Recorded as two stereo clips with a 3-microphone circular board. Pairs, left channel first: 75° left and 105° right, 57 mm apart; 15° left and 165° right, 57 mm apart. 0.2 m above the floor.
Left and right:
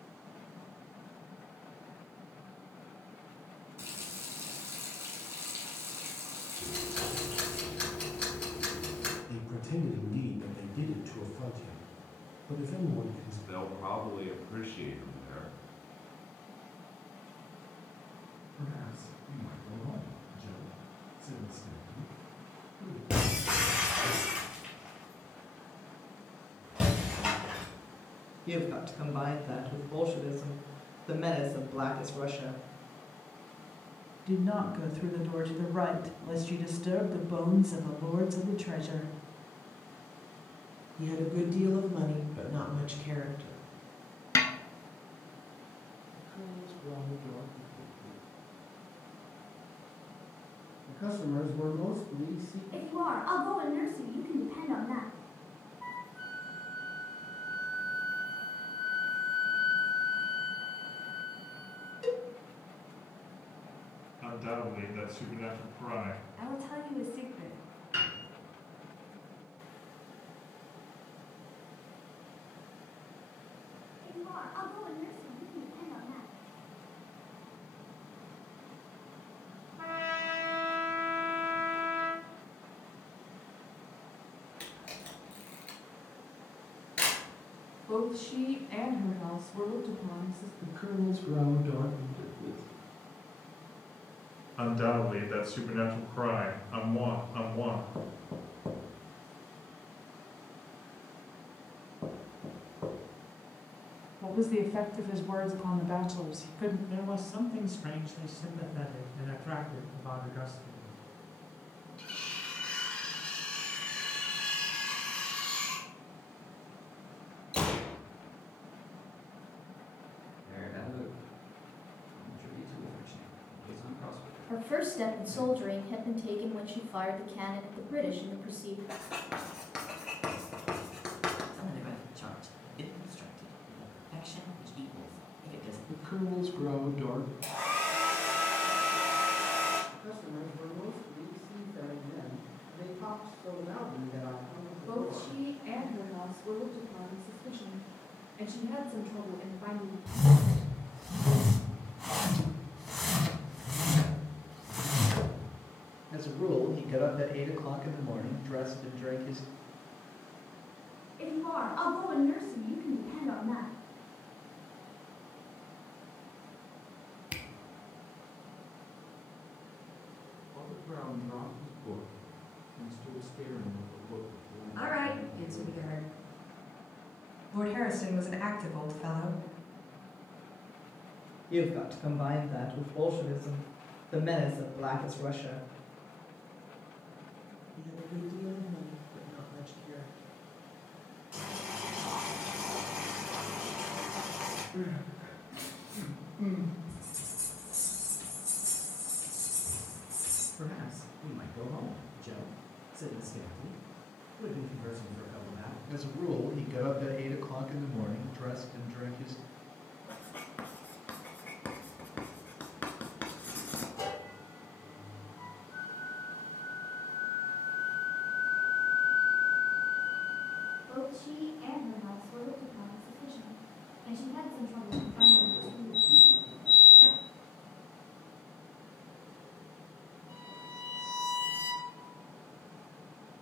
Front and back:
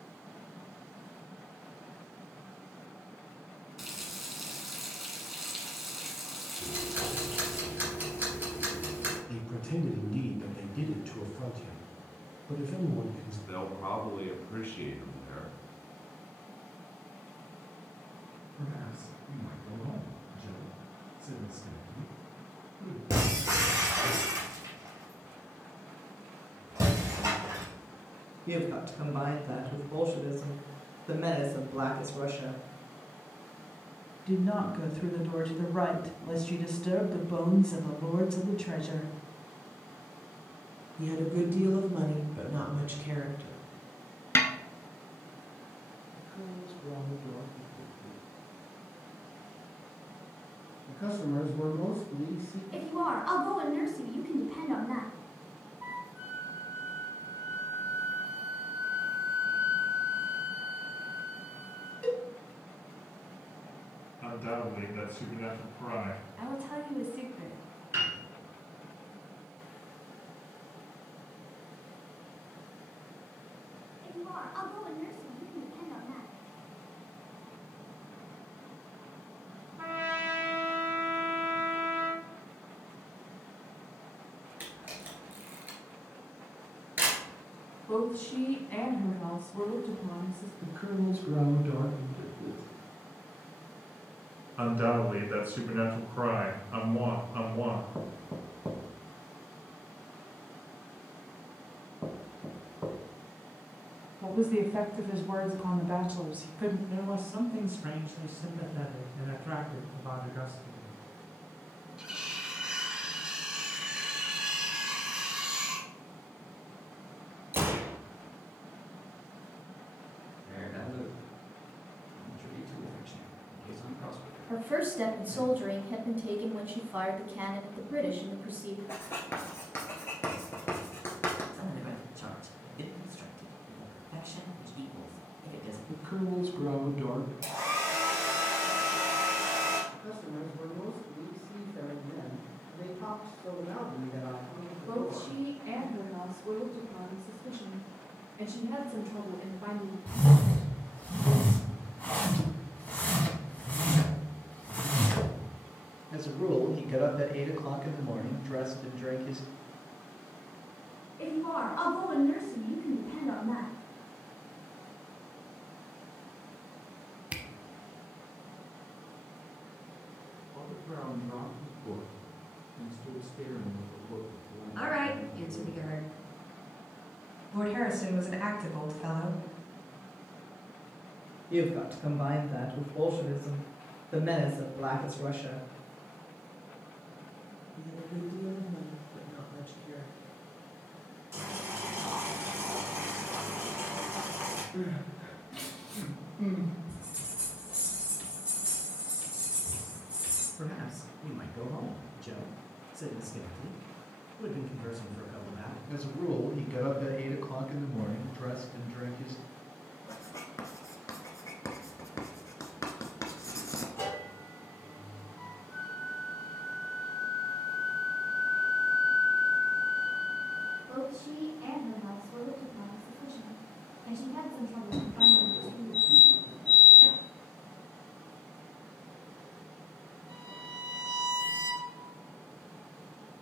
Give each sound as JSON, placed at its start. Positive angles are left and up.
{"t": 3.8, "sound": "a running tap", "azimuth_deg": -80, "distance_m": 1.3}
{"t": 6.6, "sound": "ticking", "azimuth_deg": 145, "distance_m": 3.5}
{"t": 9.3, "sound": "a man speaking", "azimuth_deg": 80, "distance_m": 1.8}
{"t": 13.5, "sound": "a man speaking", "azimuth_deg": 45, "distance_m": 1.5}
{"t": 18.6, "sound": "a man speaking", "azimuth_deg": 135, "distance_m": 3.0}
{"t": 23.1, "sound": "breaking glass", "azimuth_deg": -175, "distance_m": 2.0}
{"t": 28.5, "sound": "a woman speaking", "azimuth_deg": -175, "distance_m": 1.4}
{"t": 34.3, "sound": "a woman speaking", "azimuth_deg": -35, "distance_m": 1.0}
{"t": 41.0, "sound": "a woman speaking", "azimuth_deg": -155, "distance_m": 1.4}
{"t": 44.4, "sound": "a snare drum", "azimuth_deg": 50, "distance_m": 0.7}
{"t": 46.1, "sound": "a woman speaking", "azimuth_deg": 35, "distance_m": 1.3}
{"t": 50.9, "sound": "a man speaking", "azimuth_deg": 50, "distance_m": 3.0}
{"t": 52.7, "sound": "a woman speaking", "azimuth_deg": -80, "distance_m": 1.4}
{"t": 55.8, "sound": "a flute", "azimuth_deg": 165, "distance_m": 1.8}
{"t": 62.0, "sound": "a cowbell", "azimuth_deg": 0, "distance_m": 0.9}
{"t": 64.2, "sound": "a man speaking", "azimuth_deg": -35, "distance_m": 3.5}
{"t": 66.4, "sound": "a woman speaking", "azimuth_deg": -135, "distance_m": 1.1}
{"t": 67.9, "sound": "a piano", "azimuth_deg": -135, "distance_m": 2.5}
{"t": 74.0, "sound": "a woman speaking", "azimuth_deg": 95, "distance_m": 1.5}
{"t": 79.8, "sound": "a trumpet", "azimuth_deg": -125, "distance_m": 1.0}
{"t": 84.6, "sound": "a camera shutter", "azimuth_deg": 140, "distance_m": 1.9}
{"t": 87.9, "sound": "a woman speaking", "azimuth_deg": 15, "distance_m": 1.9}
{"t": 90.6, "sound": "a woman speaking", "azimuth_deg": -120, "distance_m": 2.5}
{"t": 94.6, "sound": "a man speaking", "azimuth_deg": 150, "distance_m": 1.9}
{"t": 98.0, "sound": "knocking", "azimuth_deg": -100, "distance_m": 0.9}
{"t": 104.2, "sound": "a woman speaking", "azimuth_deg": -170, "distance_m": 1.0}
{"t": 106.9, "sound": "a man speaking", "azimuth_deg": 155, "distance_m": 2.0}
{"t": 112.0, "sound": "cutlery clinking", "azimuth_deg": 130, "distance_m": 1.0}
{"t": 117.5, "sound": "a gunshot", "azimuth_deg": 150, "distance_m": 0.8}
{"t": 120.5, "sound": "a man speaking", "azimuth_deg": 100, "distance_m": 2.0}
{"t": 124.5, "sound": "a woman speaking", "azimuth_deg": -145, "distance_m": 1.4}
{"t": 128.9, "sound": "writing", "azimuth_deg": -25, "distance_m": 1.8}
{"t": 131.5, "sound": "a man speaking", "azimuth_deg": 180, "distance_m": 1.9}
{"t": 135.9, "sound": "a woman speaking", "azimuth_deg": -175, "distance_m": 1.2}
{"t": 137.4, "sound": "a hair dryer", "azimuth_deg": -155, "distance_m": 3.0}
{"t": 139.9, "sound": "a man speaking", "azimuth_deg": -45, "distance_m": 2.5}
{"t": 144.9, "sound": "a woman speaking", "azimuth_deg": -160, "distance_m": 3.5}
{"t": 150.1, "sound": "a whoosh", "azimuth_deg": -15, "distance_m": 1.1}
{"t": 156.1, "sound": "a man speaking", "azimuth_deg": 130, "distance_m": 1.5}
{"t": 161.2, "sound": "a woman speaking", "azimuth_deg": 10, "distance_m": 2.0}
{"t": 167.3, "sound": "a camera shutter", "azimuth_deg": -135, "distance_m": 0.7}
{"t": 170.5, "sound": "a man speaking", "azimuth_deg": 165, "distance_m": 1.8}
{"t": 174.8, "sound": "a woman speaking", "azimuth_deg": 90, "distance_m": 1.9}
{"t": 177.5, "sound": "a woman speaking", "azimuth_deg": 150, "distance_m": 1.6}
{"t": 181.5, "sound": "a woman speaking", "azimuth_deg": 145, "distance_m": 3.0}
{"t": 187.8, "sound": "a woman speaking", "azimuth_deg": -30, "distance_m": 2.0}
{"t": 191.3, "sound": "boiling", "azimuth_deg": -165, "distance_m": 2.0}
{"t": 194.7, "sound": "crying", "azimuth_deg": -65, "distance_m": 2.0}
{"t": 196.9, "sound": "a bell", "azimuth_deg": -100, "distance_m": 3.0}
{"t": 200.6, "sound": "a man speaking", "azimuth_deg": -80, "distance_m": 1.7}
{"t": 205.9, "sound": "a man speaking", "azimuth_deg": -30, "distance_m": 1.3}
{"t": 210.1, "sound": "writing", "azimuth_deg": 20, "distance_m": 0.8}
{"t": 214.0, "sound": "a bell", "azimuth_deg": 60, "distance_m": 2.0}
{"t": 215.4, "sound": "a flute", "azimuth_deg": 95, "distance_m": 1.6}
{"t": 220.9, "sound": "a woman speaking", "azimuth_deg": -175, "distance_m": 2.0}
{"t": 224.9, "sound": "a fire alarm", "azimuth_deg": 20, "distance_m": 2.5}
{"t": 230.3, "sound": "a violin", "azimuth_deg": -145, "distance_m": 2.5}